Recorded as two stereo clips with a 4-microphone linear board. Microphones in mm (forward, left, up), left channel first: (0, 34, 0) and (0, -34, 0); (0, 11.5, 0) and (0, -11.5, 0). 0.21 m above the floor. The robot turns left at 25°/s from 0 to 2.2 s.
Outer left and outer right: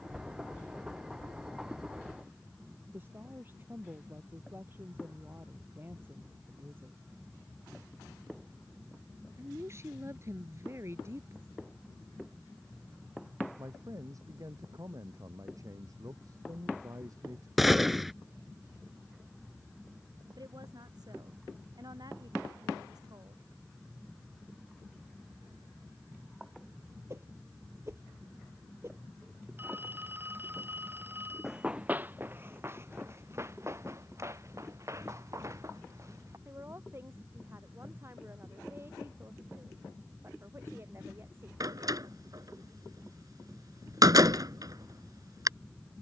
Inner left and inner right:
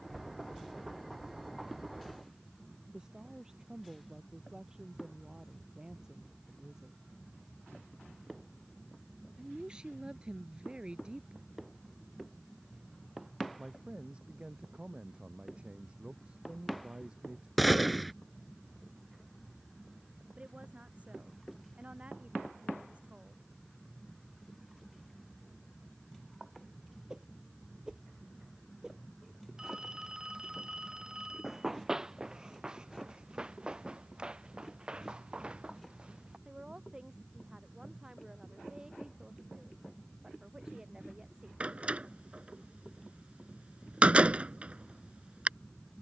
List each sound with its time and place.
2.9 s a woman speaking: 35° right (ahead or behind)
9.4 s a woman speaking: 40° right (ahead or behind)
13.6 s a man speaking: 55° right (ahead or behind)
17.6 s a gunshot: 5° right (ahead or behind)
20.4 s a woman speaking: 75° right (ahead or behind)
27.1 s a whoosh: 40° right (ahead or behind)
29.6 s a phone ringing: 30° right (ahead or behind)
31.4 s running footsteps: 5° right (ahead or behind); by 36.4 s 45° right (ahead or behind)
36.5 s a woman speaking: 40° right (ahead or behind)
41.6 s a door slam: 65° right (ahead or behind)